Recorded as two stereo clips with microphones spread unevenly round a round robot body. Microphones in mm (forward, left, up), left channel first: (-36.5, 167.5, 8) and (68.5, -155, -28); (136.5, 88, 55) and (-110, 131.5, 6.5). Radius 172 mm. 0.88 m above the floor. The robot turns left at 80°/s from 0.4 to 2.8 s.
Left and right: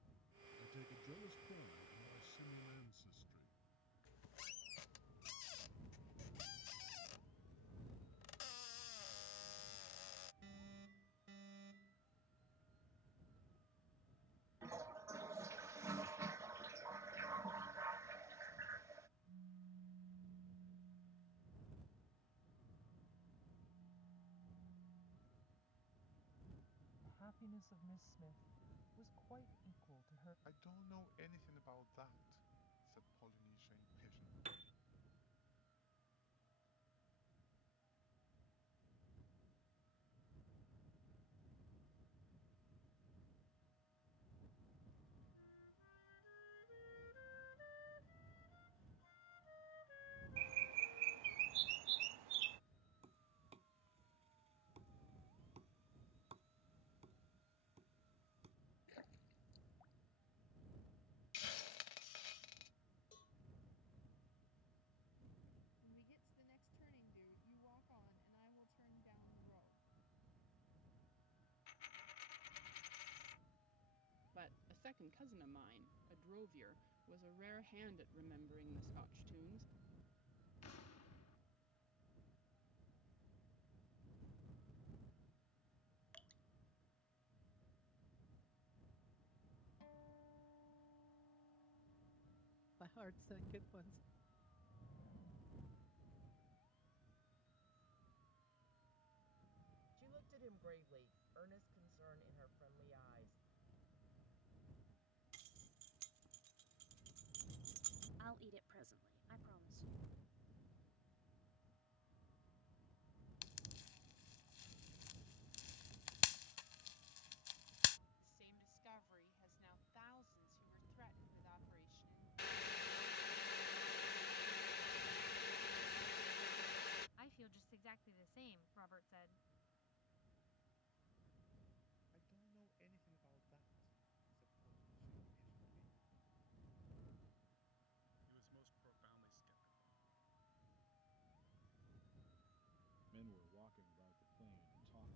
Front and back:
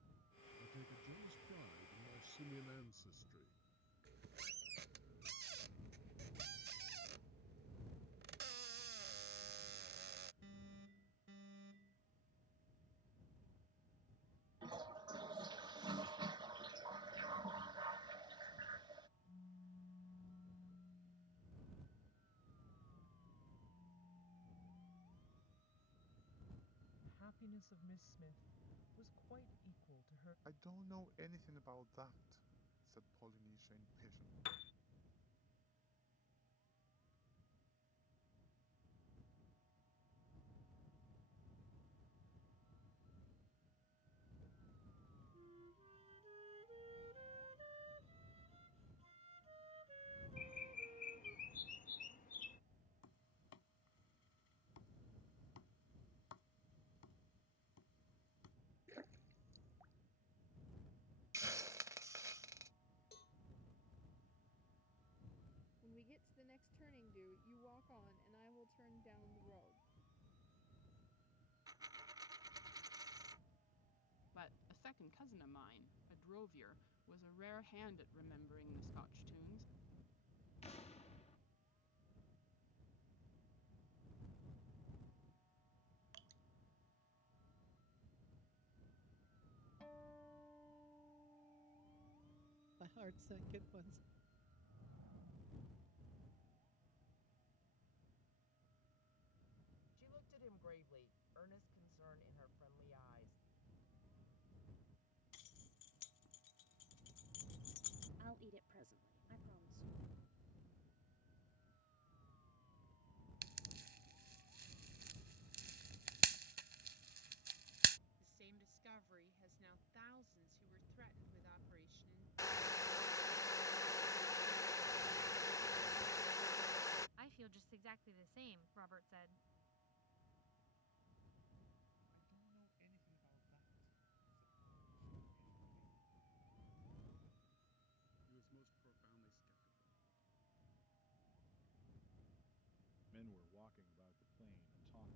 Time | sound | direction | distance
0.6 | a man speaking | 115° right | ?
4.0 | a squeak | 130° left | ?
10.4 | an alarm | 130° right | ?
14.6 | a toilet flushing | 140° right | ?
19.2 | a pop | 85° right | ?
27.0 | a woman speaking | 25° left | ?
30.4 | a man speaking | 95° left | ?
34.5 | a piano | straight ahead | ?
45.3 | a flute | 100° left | ?
50.4 | a bird | 80° right | ?
53.0 | tapping | straight ahead | ?
58.9 | a splash | 90° left | ?
61.3 | a hiss | 100° left | ?
63.1 | a cowbell | 40° left | ?
65.8 | a woman speaking | 75° left | ?
71.7 | a dropped coin | 90° left | ?
74.3 | a woman speaking | 15° right | ?
80.6 | an explosion | 60° left | ?
86.1 | dripping | 165° right | ?
89.8 | a guitar | 75° left | ?
92.8 | a man speaking | 160° right | ?
94.2 | a whoosh | 170° left | ?
100.0 | a woman speaking | 15° right | ?
105.3 | keys jangling | 30° right | ?
108.2 | a woman speaking | 125° right | ?
113.4 | a pop | 115° left | ?
118.2 | a woman speaking | 135° left | ?
122.4 | boiling | 75° left | ?
127.2 | a woman speaking | 160° left | ?
132.1 | a man speaking | 165° right | ?
138.3 | a man speaking | 75° right | ?
143.1 | a man speaking | 120° right | ?